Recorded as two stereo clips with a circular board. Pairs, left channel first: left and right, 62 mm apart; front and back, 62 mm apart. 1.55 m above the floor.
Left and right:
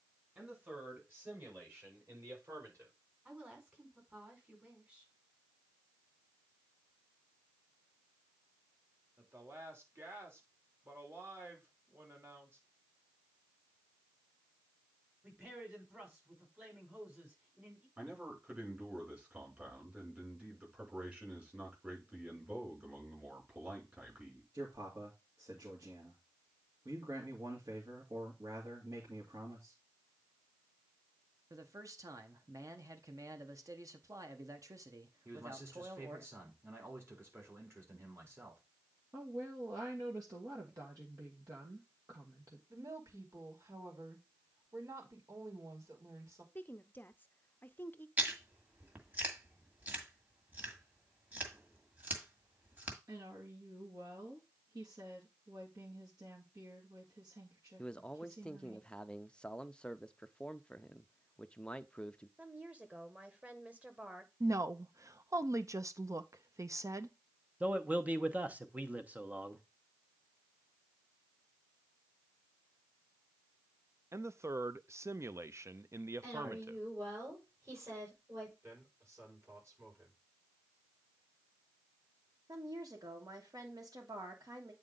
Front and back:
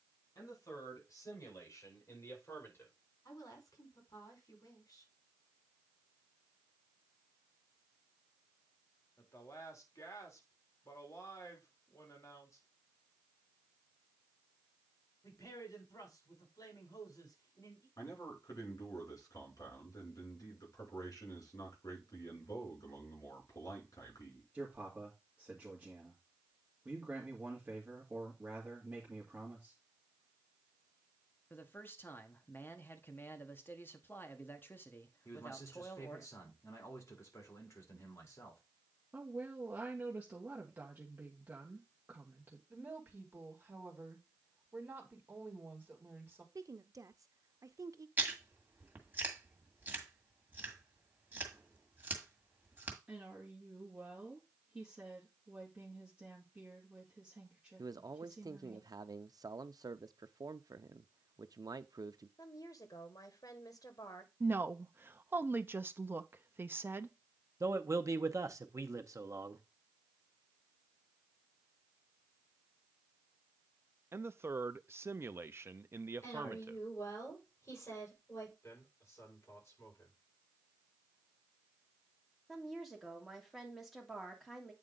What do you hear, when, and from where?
0.3 s a man speaking: 25° right, 5.5 m; by 2.9 s 55° right, 4.5 m
3.2 s a woman speaking: 25° right, 5 m
9.2 s a woman speaking: 40° right, 3 m
15.2 s a man speaking: 25° right, 6 m
18.0 s a man speaking: 25° right, 6.5 m
24.5 s a man speaking: 115° right, 2.5 m
31.5 s a man speaking: 60° right, 1.3 m
35.2 s a man speaking: 45° right, 4 m
39.1 s a woman speaking: 120° right, 1.5 m
42.7 s a woman speaking: 120° right, 3 m
46.5 s a woman speaking: 150° left, 0.7 m
48.2 s chewing: 135° right, 1.8 m
53.1 s a woman speaking: 105° right, 2.5 m
57.8 s a man speaking: 165° left, 0.6 m
62.4 s a woman speaking: 20° right, 1.6 m
64.4 s a woman speaking: 125° right, 0.8 m
67.6 s a man speaking: 155° right, 1.0 m
74.1 s a man speaking: 135° right, 0.6 m
76.2 s a woman speaking: 50° right, 6 m
78.6 s a man speaking: 45° right, 5.5 m
82.5 s a woman speaking: 90° right, 2.5 m